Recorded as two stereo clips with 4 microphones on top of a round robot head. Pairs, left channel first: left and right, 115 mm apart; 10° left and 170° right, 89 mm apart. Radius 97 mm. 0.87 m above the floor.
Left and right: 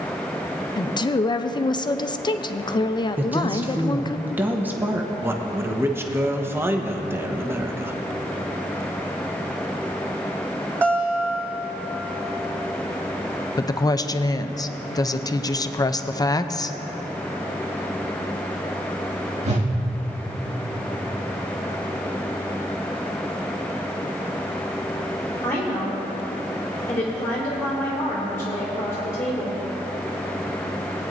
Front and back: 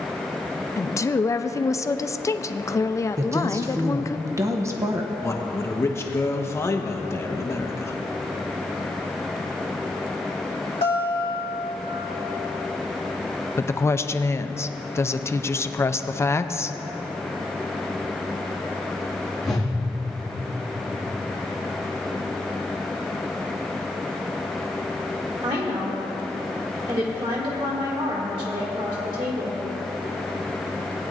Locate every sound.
0.8 s a woman speaking: 55° left, 0.6 m
3.2 s a woman speaking: 150° right, 0.8 m
5.2 s a man speaking: 30° right, 1.1 m
10.8 s a guitar: 20° right, 2.5 m
13.6 s a woman speaking: 55° left, 0.5 m
19.4 s a whoosh: 75° right, 2.0 m
25.4 s a woman speaking: 160° left, 3.5 m